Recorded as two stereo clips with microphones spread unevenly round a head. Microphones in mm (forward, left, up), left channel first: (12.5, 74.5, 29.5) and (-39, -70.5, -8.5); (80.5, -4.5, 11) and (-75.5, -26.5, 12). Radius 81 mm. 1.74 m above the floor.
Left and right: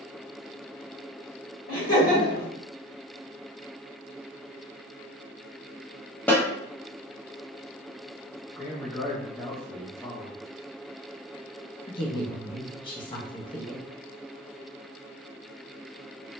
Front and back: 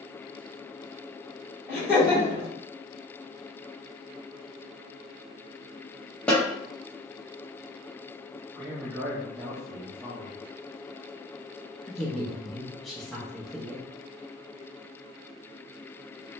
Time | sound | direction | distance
1.7 | laughter | 85° left | 1.9 m
6.3 | a snare drum | 85° left | 0.6 m
8.6 | a man speaking | 105° left | 0.6 m
11.9 | a woman speaking | 100° left | 0.6 m